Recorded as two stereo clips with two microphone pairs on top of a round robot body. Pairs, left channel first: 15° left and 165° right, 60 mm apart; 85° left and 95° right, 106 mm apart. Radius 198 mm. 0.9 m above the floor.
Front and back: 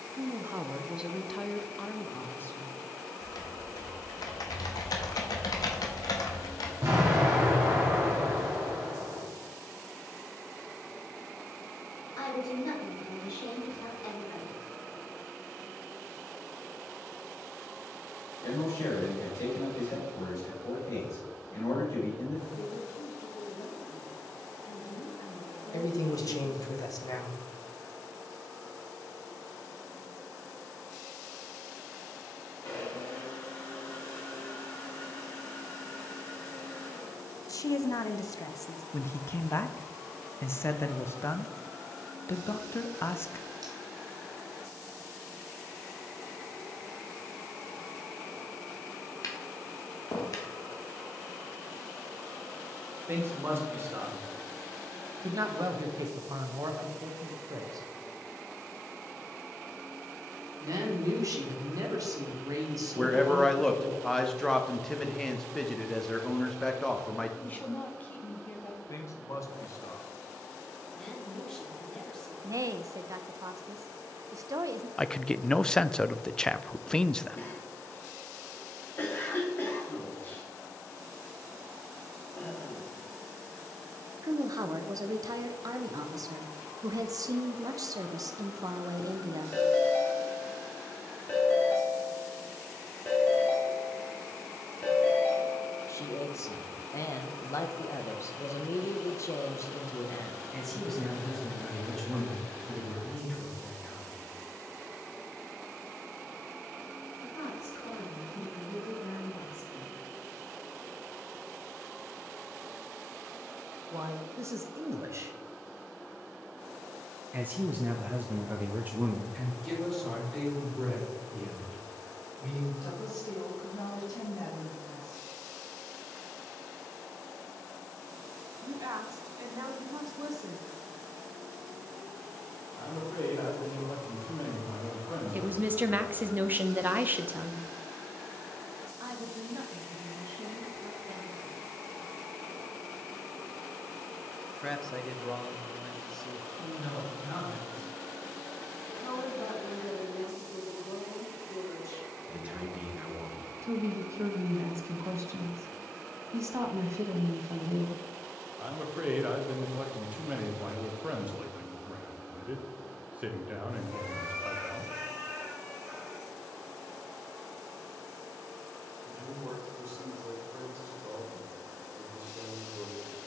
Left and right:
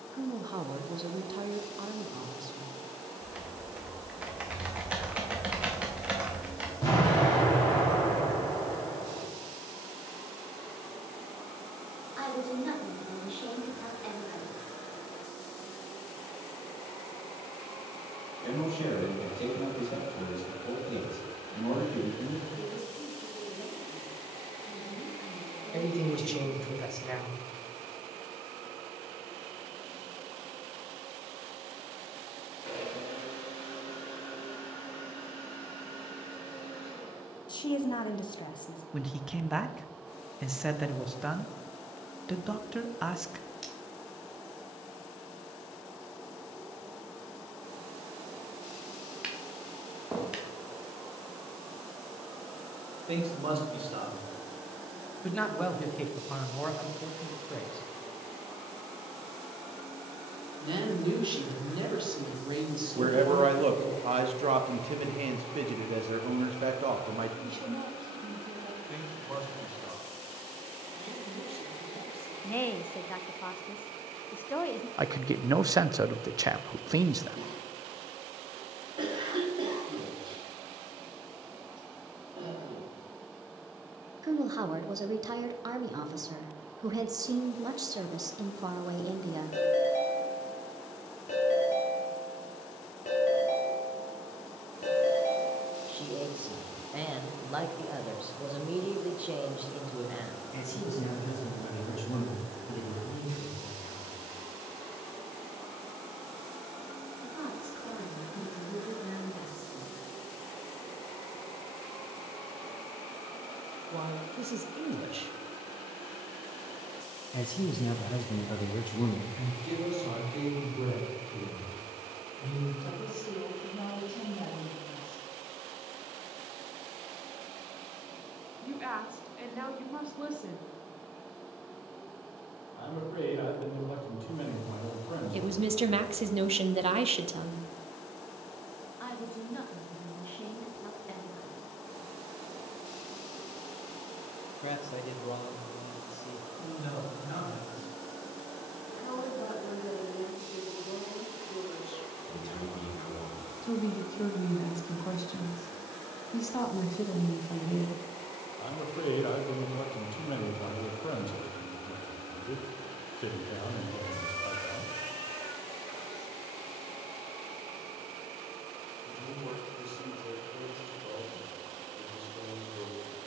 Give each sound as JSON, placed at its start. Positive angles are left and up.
{"t": 0.1, "sound": "a woman speaking", "azimuth_deg": -145, "distance_m": 1.0}
{"t": 3.2, "sound": "typing on a keyboard", "azimuth_deg": -15, "distance_m": 0.9}
{"t": 6.8, "sound": "an explosion", "azimuth_deg": 145, "distance_m": 2.0}
{"t": 12.2, "sound": "a woman speaking", "azimuth_deg": -10, "distance_m": 3.0}
{"t": 18.4, "sound": "a man speaking", "azimuth_deg": 45, "distance_m": 4.5}
{"t": 22.5, "sound": "a woman speaking", "azimuth_deg": 0, "distance_m": 2.0}
{"t": 25.7, "sound": "a man speaking", "azimuth_deg": 0, "distance_m": 1.8}
{"t": 32.6, "sound": "a blender", "azimuth_deg": 40, "distance_m": 3.5}
{"t": 37.5, "sound": "a woman speaking", "azimuth_deg": 40, "distance_m": 0.8}
{"t": 38.9, "sound": "a man speaking", "azimuth_deg": -15, "distance_m": 0.9}
{"t": 43.6, "sound": "cutlery clinking", "azimuth_deg": 175, "distance_m": 1.1}
{"t": 49.2, "sound": "tapping", "azimuth_deg": -15, "distance_m": 1.6}
{"t": 53.1, "sound": "a man speaking", "azimuth_deg": -115, "distance_m": 2.5}
{"t": 55.2, "sound": "a man speaking", "azimuth_deg": 170, "distance_m": 0.9}
{"t": 60.6, "sound": "a woman speaking", "azimuth_deg": -140, "distance_m": 1.7}
{"t": 63.0, "sound": "a man speaking", "azimuth_deg": -70, "distance_m": 1.0}
{"t": 67.4, "sound": "a woman speaking", "azimuth_deg": -50, "distance_m": 1.8}
{"t": 68.9, "sound": "a man speaking", "azimuth_deg": -20, "distance_m": 1.5}
{"t": 70.9, "sound": "a woman speaking", "azimuth_deg": -70, "distance_m": 2.5}
{"t": 72.4, "sound": "a woman speaking", "azimuth_deg": 160, "distance_m": 0.7}
{"t": 75.0, "sound": "a man speaking", "azimuth_deg": -65, "distance_m": 0.5}
{"t": 77.3, "sound": "a cough", "azimuth_deg": -45, "distance_m": 2.5}
{"t": 84.2, "sound": "a woman speaking", "azimuth_deg": -145, "distance_m": 1.0}
{"t": 89.5, "sound": "a ringtone", "azimuth_deg": 80, "distance_m": 1.1}
{"t": 95.9, "sound": "a man speaking", "azimuth_deg": -20, "distance_m": 1.2}
{"t": 100.5, "sound": "a man speaking", "azimuth_deg": 100, "distance_m": 2.0}
{"t": 107.2, "sound": "a woman speaking", "azimuth_deg": 5, "distance_m": 4.0}
{"t": 113.9, "sound": "a man speaking", "azimuth_deg": -120, "distance_m": 0.8}
{"t": 117.3, "sound": "a man speaking", "azimuth_deg": 135, "distance_m": 0.7}
{"t": 119.3, "sound": "a woman speaking", "azimuth_deg": -75, "distance_m": 2.5}
{"t": 122.8, "sound": "a woman speaking", "azimuth_deg": 35, "distance_m": 1.9}
{"t": 128.6, "sound": "a woman speaking", "azimuth_deg": -170, "distance_m": 1.0}
{"t": 132.8, "sound": "a man speaking", "azimuth_deg": 50, "distance_m": 3.5}
{"t": 135.3, "sound": "a woman speaking", "azimuth_deg": -110, "distance_m": 0.8}
{"t": 139.0, "sound": "a woman speaking", "azimuth_deg": 160, "distance_m": 1.3}
{"t": 144.6, "sound": "a man speaking", "azimuth_deg": 95, "distance_m": 0.7}
{"t": 146.6, "sound": "a man speaking", "azimuth_deg": 85, "distance_m": 3.0}
{"t": 148.9, "sound": "a woman speaking", "azimuth_deg": 50, "distance_m": 2.0}
{"t": 152.3, "sound": "a man speaking", "azimuth_deg": 130, "distance_m": 1.4}
{"t": 153.6, "sound": "a woman speaking", "azimuth_deg": 150, "distance_m": 1.0}
{"t": 158.6, "sound": "a man speaking", "azimuth_deg": 130, "distance_m": 1.3}
{"t": 163.9, "sound": "a cat meowing", "azimuth_deg": 140, "distance_m": 1.7}
{"t": 169.1, "sound": "a man speaking", "azimuth_deg": -120, "distance_m": 2.5}